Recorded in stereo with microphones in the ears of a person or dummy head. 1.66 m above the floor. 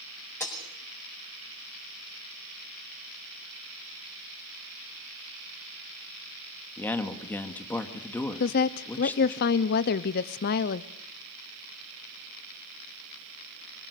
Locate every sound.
0.4 s breaking glass: 10° left (ahead or behind), 5.5 m
6.8 s a man speaking: 10° left (ahead or behind), 2 m
8.4 s a woman speaking: 55° left (ahead or behind), 0.8 m